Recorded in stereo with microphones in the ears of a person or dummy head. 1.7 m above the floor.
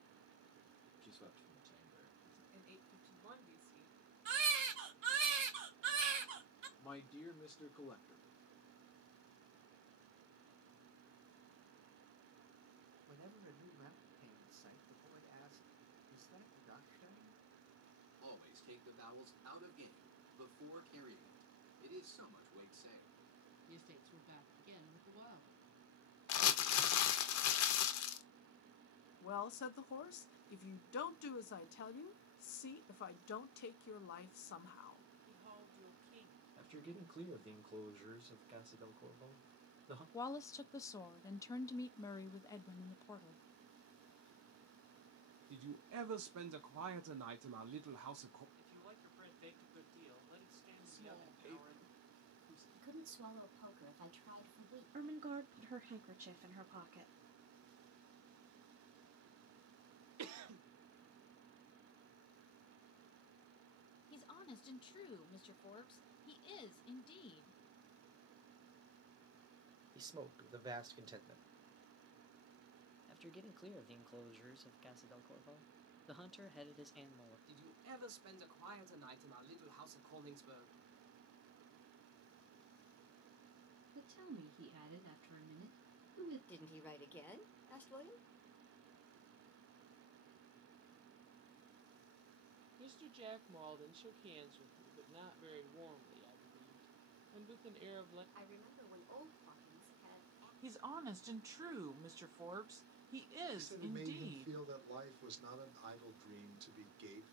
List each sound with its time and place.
1.0 s a man speaking: 10° left (ahead or behind), 0.7 m; by 2.4 s 55° right (ahead or behind), 2 m
2.5 s a woman speaking: 40° right (ahead or behind), 1.1 m
4.2 s a baby crying: 50° right (ahead or behind), 0.6 m
6.8 s a man speaking: 10° left (ahead or behind), 0.8 m
13.1 s a man speaking: 75° right (ahead or behind), 1.1 m
18.2 s a man speaking: 75° right (ahead or behind), 2.5 m
23.7 s a woman speaking: 45° right (ahead or behind), 1.7 m
26.3 s crumpling: 75° left (ahead or behind), 0.8 m
29.2 s a woman speaking: 45° left (ahead or behind), 0.6 m
35.3 s a woman speaking: 40° right (ahead or behind), 0.8 m
36.6 s a man speaking: 25° right (ahead or behind), 1.0 m
40.1 s a woman speaking: 25° left (ahead or behind), 0.5 m
45.5 s a man speaking: 75° right (ahead or behind), 0.5 m
48.5 s a man speaking: 80° right, 1.6 m
50.8 s a woman speaking: 45° right (ahead or behind), 0.7 m
52.7 s a woman speaking: 80° right, 1.7 m
54.9 s a woman speaking: 40° right (ahead or behind), 0.8 m
60.2 s a cough: 85° right, 0.6 m
64.1 s a woman speaking: 35° left (ahead or behind), 0.5 m
70.0 s a man speaking: 20° right (ahead or behind), 1.0 m
73.1 s a man speaking: 5° left (ahead or behind), 0.6 m
77.5 s a man speaking: 85° right, 1.2 m
84.0 s a woman speaking: 75° right (ahead or behind), 1.7 m
86.5 s a woman speaking: 15° left (ahead or behind), 1.0 m
92.8 s a woman speaking: 25° right (ahead or behind), 0.6 m
98.3 s a woman speaking: 60° right (ahead or behind), 1.3 m
100.6 s a woman speaking: 20° right (ahead or behind), 0.5 m
103.6 s a man speaking: 55° right (ahead or behind), 1.5 m